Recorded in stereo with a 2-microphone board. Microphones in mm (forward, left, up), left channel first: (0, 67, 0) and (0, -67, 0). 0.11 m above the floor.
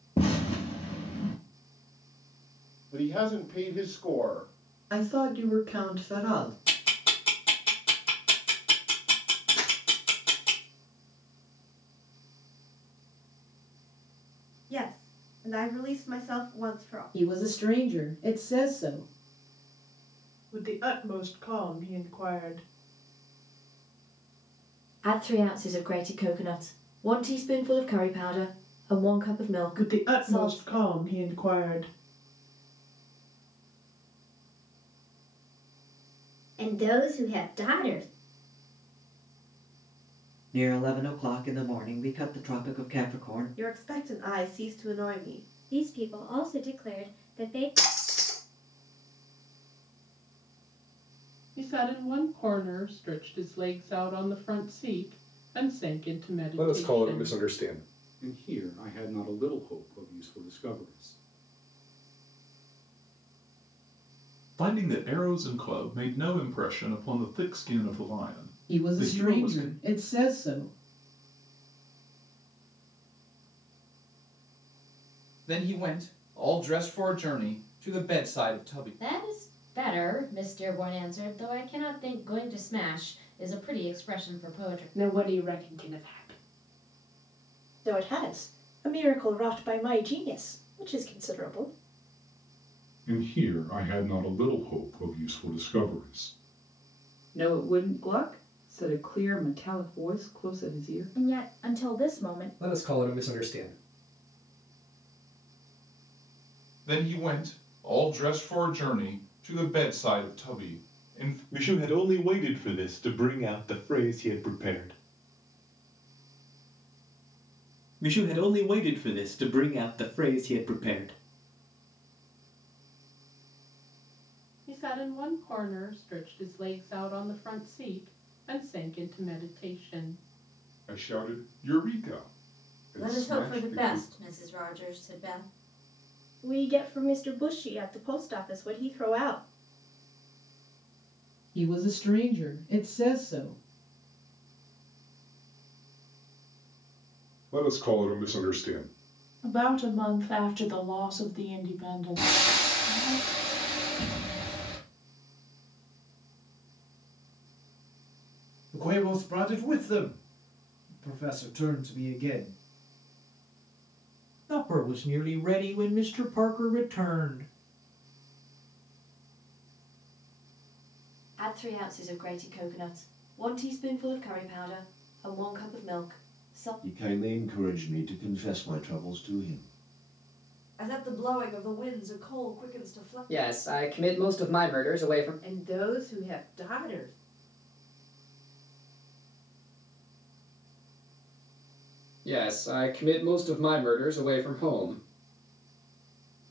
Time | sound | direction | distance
0.2 | an explosion | 50° left (ahead or behind) | 1.1 m
2.9 | a man speaking | 20° left (ahead or behind) | 1.6 m
4.9 | a woman speaking | 15° right (ahead or behind) | 1.2 m
6.7 | ticking | 45° left (ahead or behind) | 1.1 m
9.6 | crumpling | 35° left (ahead or behind) | 0.6 m
14.7 | a woman speaking | 10° right (ahead or behind) | 1.2 m
17.1 | a woman speaking | 30° left (ahead or behind) | 1.4 m
20.5 | a woman speaking | 25° right (ahead or behind) | 1.1 m
25.0 | a woman speaking | 5° right (ahead or behind) | 1.1 m
29.8 | a woman speaking | 25° left (ahead or behind) | 1.2 m
36.6 | a woman speaking | 20° right (ahead or behind) | 1.1 m
40.5 | a man speaking | 10° right (ahead or behind) | 1.4 m
43.6 | a woman speaking | 5° right (ahead or behind) | 1.3 m
45.7 | a woman speaking | 5° left (ahead or behind) | 1.5 m
47.8 | a splash | 5° right (ahead or behind) | 1.9 m
51.6 | a woman speaking | 30° left (ahead or behind) | 1.9 m
56.6 | a man speaking | 15° left (ahead or behind) | 1.3 m
58.2 | a man speaking | 10° left (ahead or behind) | 1.7 m
64.6 | a man speaking | 30° right (ahead or behind) | 1.4 m
68.7 | a woman speaking | 35° left (ahead or behind) | 1.6 m
75.5 | a man speaking | 35° left (ahead or behind) | 1.8 m
79.0 | a woman speaking | 30° left (ahead or behind) | 1.6 m
85.0 | a woman speaking | 25° right (ahead or behind) | 1.3 m
87.8 | a woman speaking | 10° left (ahead or behind) | 1.5 m
93.1 | a man speaking | 15° left (ahead or behind) | 1.9 m
97.3 | a woman speaking | 30° left (ahead or behind) | 1.2 m
101.2 | a woman speaking | 20° left (ahead or behind) | 1.1 m
102.6 | a man speaking | 20° right (ahead or behind) | 1.3 m
106.9 | a man speaking | 35° left (ahead or behind) | 1.9 m
111.5 | a man speaking | 25° left (ahead or behind) | 1.5 m
118.0 | a man speaking | 25° right (ahead or behind) | 1.8 m
124.7 | a woman speaking | 25° left (ahead or behind) | 2.0 m
130.9 | a man speaking | 20° left (ahead or behind) | 1.6 m
133.0 | a woman speaking | 35° left (ahead or behind) | 2.0 m
136.4 | a woman speaking | 10° left (ahead or behind) | 1.6 m
141.6 | a woman speaking | 35° left (ahead or behind) | 2 m
147.5 | a man speaking | 20° right (ahead or behind) | 1.1 m
149.4 | a woman speaking | centre (ahead or behind) | 1.3 m
152.2 | breathing | 35° left (ahead or behind) | 2 m
158.7 | a man speaking | 15° left (ahead or behind) | 1.7 m
164.5 | a man speaking | 15° right (ahead or behind) | 1.3 m
171.4 | a woman speaking | 45° left (ahead or behind) | 1.5 m
176.8 | a man speaking | 30° left (ahead or behind) | 1.6 m
180.8 | a woman speaking | 35° left (ahead or behind) | 2 m
183.3 | a man speaking | 10° left (ahead or behind) | 1.3 m
185.4 | a woman speaking | 10° left (ahead or behind) | 1.5 m
192.2 | a man speaking | 40° left (ahead or behind) | 1.4 m